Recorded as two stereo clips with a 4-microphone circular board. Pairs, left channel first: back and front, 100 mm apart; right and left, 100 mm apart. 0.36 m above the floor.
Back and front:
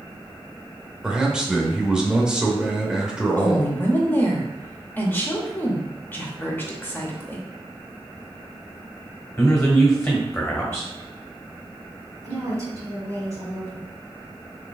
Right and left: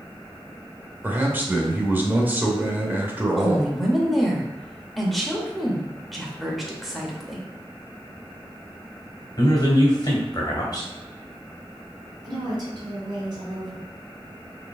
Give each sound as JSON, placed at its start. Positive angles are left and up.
{"t": 1.0, "sound": "a man speaking", "azimuth_deg": 70, "distance_m": 0.8}
{"t": 3.4, "sound": "a woman speaking", "azimuth_deg": 180, "distance_m": 0.8}
{"t": 9.4, "sound": "a man speaking", "azimuth_deg": -125, "distance_m": 1.7}
{"t": 12.2, "sound": "a woman speaking", "azimuth_deg": 55, "distance_m": 2.0}